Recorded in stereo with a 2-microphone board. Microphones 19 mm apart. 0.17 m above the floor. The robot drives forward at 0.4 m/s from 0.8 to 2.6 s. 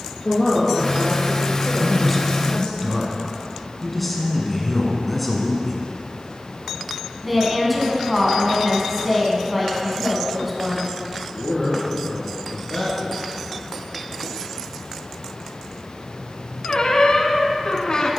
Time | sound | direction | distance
0.2 | a woman speaking | 50° left (ahead or behind) | 2.5 m
1.8 | a man speaking | 5° left (ahead or behind) | 1.1 m
7.2 | a woman speaking | centre (ahead or behind) | 1.4 m
11.3 | a man speaking | 30° left (ahead or behind) | 2 m
16.6 | a squeak | 45° left (ahead or behind) | 0.6 m